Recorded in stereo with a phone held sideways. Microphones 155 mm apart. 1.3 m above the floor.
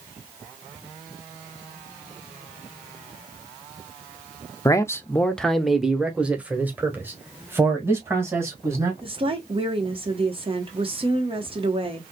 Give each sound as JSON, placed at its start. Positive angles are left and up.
{"t": 4.7, "sound": "a man speaking", "side_deg": 25, "distance_m": 0.5}
{"t": 9.0, "sound": "a woman speaking", "side_deg": -35, "distance_m": 1.2}